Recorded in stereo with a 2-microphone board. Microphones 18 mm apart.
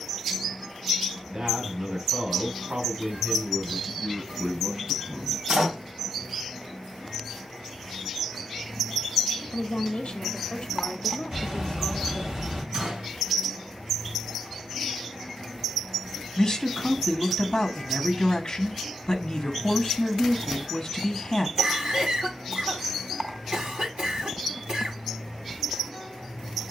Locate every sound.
1.2 s a man speaking: 70° right (ahead or behind), 5 m
3.9 s a man speaking: 50° right (ahead or behind), 6 m
5.5 s a door slam: 85° right, 4 m
9.5 s a woman speaking: 60° left (ahead or behind), 0.9 m
11.3 s a bird: 45° right (ahead or behind), 2.5 m
12.7 s a gunshot: 55° right (ahead or behind), 6.5 m
16.4 s a man speaking: 35° left (ahead or behind), 1.2 m
21.6 s a cough: 70° right (ahead or behind), 2 m